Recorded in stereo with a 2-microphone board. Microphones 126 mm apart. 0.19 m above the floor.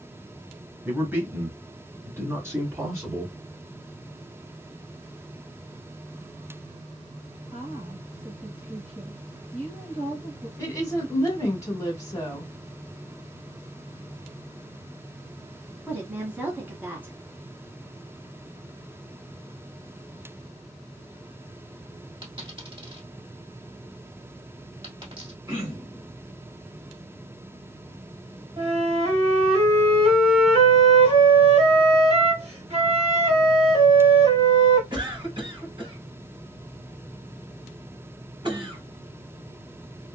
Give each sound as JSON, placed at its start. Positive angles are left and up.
{"t": 0.8, "sound": "a man speaking", "side_deg": -10, "distance_m": 1.3}
{"t": 7.5, "sound": "a woman speaking", "side_deg": -50, "distance_m": 2.5}
{"t": 10.6, "sound": "a woman speaking", "side_deg": 25, "distance_m": 1.0}
{"t": 15.9, "sound": "a woman speaking", "side_deg": -15, "distance_m": 1.6}
{"t": 22.2, "sound": "a dropped coin", "side_deg": -40, "distance_m": 1.9}
{"t": 25.5, "sound": "throat clearing", "side_deg": -25, "distance_m": 2.0}
{"t": 28.6, "sound": "a flute", "side_deg": -45, "distance_m": 2.5}
{"t": 34.9, "sound": "a cough", "side_deg": -35, "distance_m": 2.0}